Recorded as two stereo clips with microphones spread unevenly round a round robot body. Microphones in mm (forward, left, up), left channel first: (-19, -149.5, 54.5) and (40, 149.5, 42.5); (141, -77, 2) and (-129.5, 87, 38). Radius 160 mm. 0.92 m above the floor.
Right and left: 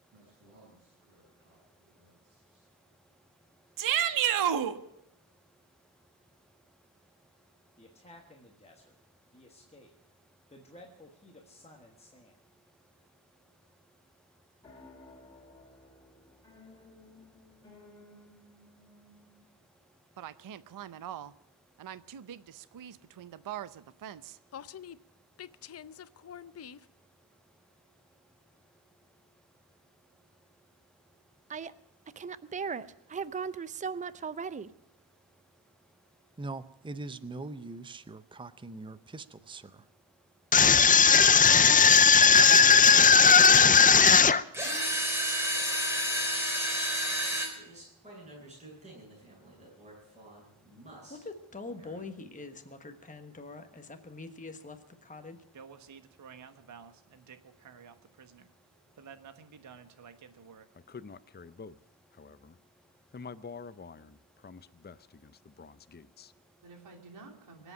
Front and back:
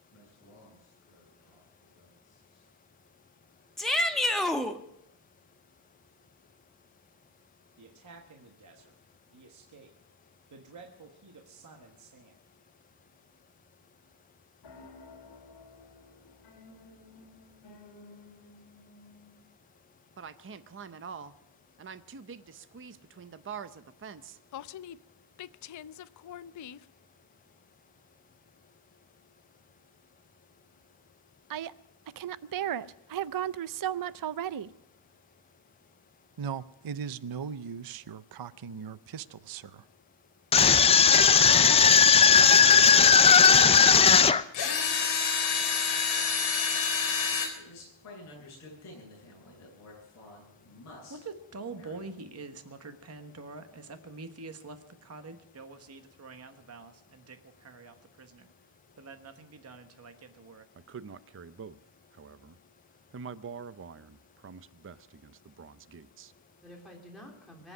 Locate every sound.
0.1 s a man speaking: 20° left, 9 m
3.8 s a shout: 55° left, 1.2 m
7.8 s a man speaking: 170° right, 1.4 m
14.6 s a piano: 25° right, 3.5 m
20.2 s a woman speaking: 95° left, 0.6 m
24.5 s a woman speaking: 60° right, 0.6 m
31.5 s a woman speaking: 140° left, 0.6 m
36.4 s a man speaking: 150° left, 0.6 m
40.5 s a scream: 65° right, 0.6 m
44.5 s a drill: 5° right, 4 m
47.6 s a man speaking: 10° left, 10 m
51.1 s a woman speaking: 165° right, 1.4 m
55.5 s a man speaking: 105° left, 1.4 m
60.8 s a man speaking: 160° right, 0.5 m
66.6 s a woman speaking: 60° left, 3 m